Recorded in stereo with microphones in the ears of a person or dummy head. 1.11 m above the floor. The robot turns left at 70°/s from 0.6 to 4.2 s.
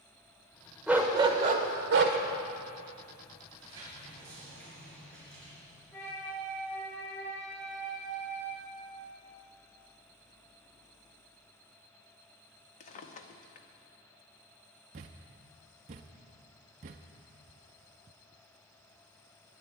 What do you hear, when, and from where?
0.9 s a dog barking: 5° right, 1.2 m; by 2.2 s 95° right, 1.2 m
3.4 s a sliding door: 130° right, 5 m; by 5.8 s 170° left, 5 m
5.9 s a flute: 20° left (ahead or behind), 6 m
12.8 s a drawer: 40° left (ahead or behind), 0.8 m
14.9 s a thud: 35° right (ahead or behind), 0.6 m